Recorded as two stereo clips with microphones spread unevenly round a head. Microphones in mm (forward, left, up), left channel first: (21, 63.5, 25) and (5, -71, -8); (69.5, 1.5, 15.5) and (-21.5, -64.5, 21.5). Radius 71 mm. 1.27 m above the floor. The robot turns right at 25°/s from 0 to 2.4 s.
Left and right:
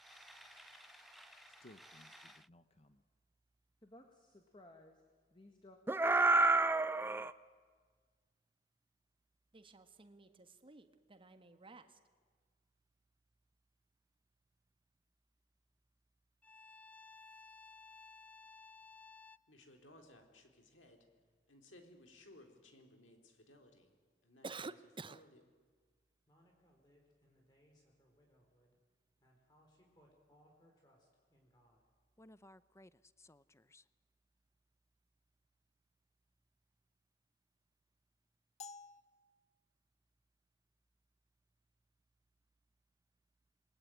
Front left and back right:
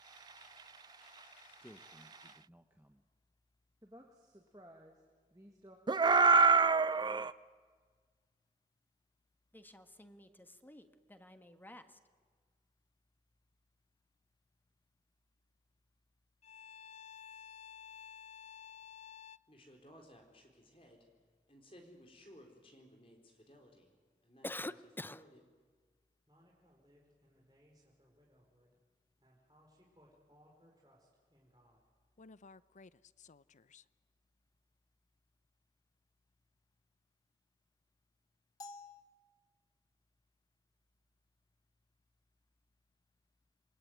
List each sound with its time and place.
1.5 s a man speaking: 115° left, 0.8 m; by 3.1 s 135° left, 0.8 m
3.8 s a woman speaking: 145° left, 1.9 m
5.9 s a scream: 130° right, 0.5 m
9.5 s a woman speaking: 40° right, 1.6 m
16.4 s a violin: 15° left, 0.5 m
19.5 s a woman speaking: 90° left, 4 m
24.4 s a cough: 40° right, 0.8 m
26.3 s a man speaking: 150° left, 4.5 m
32.2 s a woman speaking: 15° left, 0.7 m
38.6 s a bell: 100° left, 0.9 m